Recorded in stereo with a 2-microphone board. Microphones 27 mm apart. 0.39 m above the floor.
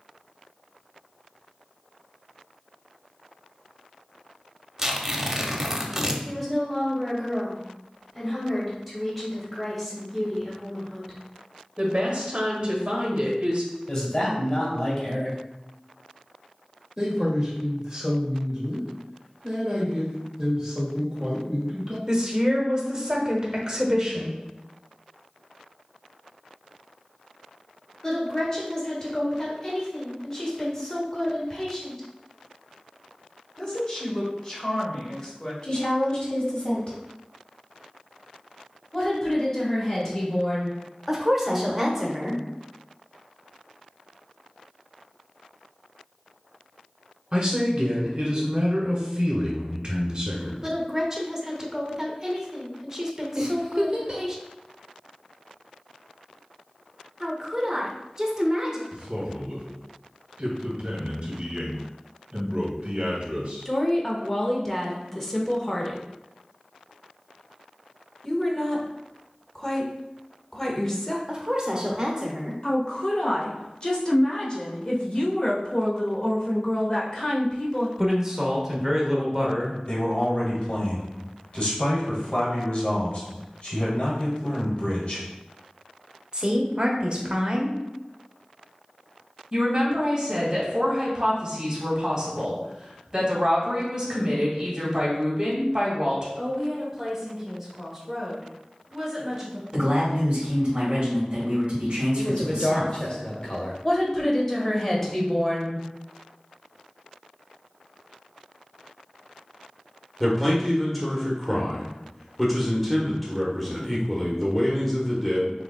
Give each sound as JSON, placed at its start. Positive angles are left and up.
{"t": 4.8, "sound": "tearing paper", "side_deg": -15, "distance_m": 0.6}
{"t": 6.2, "sound": "a woman speaking", "side_deg": 15, "distance_m": 1.6}
{"t": 11.8, "sound": "a woman speaking", "side_deg": -55, "distance_m": 1.3}
{"t": 13.9, "sound": "a man speaking", "side_deg": 35, "distance_m": 2.5}
{"t": 17.0, "sound": "a man speaking", "side_deg": -15, "distance_m": 1.9}
{"t": 22.1, "sound": "a woman speaking", "side_deg": -25, "distance_m": 1.1}
{"t": 28.0, "sound": "a woman speaking", "side_deg": 25, "distance_m": 1.4}
{"t": 33.6, "sound": "a woman speaking", "side_deg": 30, "distance_m": 1.4}
{"t": 35.6, "sound": "a woman speaking", "side_deg": 45, "distance_m": 1.9}
{"t": 38.9, "sound": "a woman speaking", "side_deg": 30, "distance_m": 1.7}
{"t": 41.1, "sound": "a woman speaking", "side_deg": 0, "distance_m": 1.2}
{"t": 47.3, "sound": "a man speaking", "side_deg": -35, "distance_m": 1.4}
{"t": 50.6, "sound": "a woman speaking", "side_deg": -15, "distance_m": 0.8}
{"t": 53.4, "sound": "a giggle", "side_deg": -35, "distance_m": 1.2}
{"t": 57.2, "sound": "a woman speaking", "side_deg": -20, "distance_m": 0.8}
{"t": 58.9, "sound": "a man speaking", "side_deg": -45, "distance_m": 2.0}
{"t": 63.6, "sound": "a woman speaking", "side_deg": 20, "distance_m": 0.8}
{"t": 68.2, "sound": "a woman speaking", "side_deg": 25, "distance_m": 0.8}
{"t": 71.3, "sound": "a woman speaking", "side_deg": -25, "distance_m": 0.9}
{"t": 72.6, "sound": "a woman speaking", "side_deg": 35, "distance_m": 1.1}
{"t": 78.0, "sound": "a man speaking", "side_deg": -15, "distance_m": 1.0}
{"t": 79.9, "sound": "a man speaking", "side_deg": 50, "distance_m": 1.5}
{"t": 86.3, "sound": "a woman speaking", "side_deg": -35, "distance_m": 0.9}
{"t": 89.5, "sound": "a woman speaking", "side_deg": -25, "distance_m": 2.0}
{"t": 96.4, "sound": "a woman speaking", "side_deg": -10, "distance_m": 1.6}
{"t": 99.7, "sound": "a man speaking", "side_deg": -40, "distance_m": 1.9}
{"t": 102.2, "sound": "a man speaking", "side_deg": 40, "distance_m": 1.2}
{"t": 103.8, "sound": "a woman speaking", "side_deg": 20, "distance_m": 1.5}
{"t": 110.2, "sound": "a man speaking", "side_deg": 5, "distance_m": 1.2}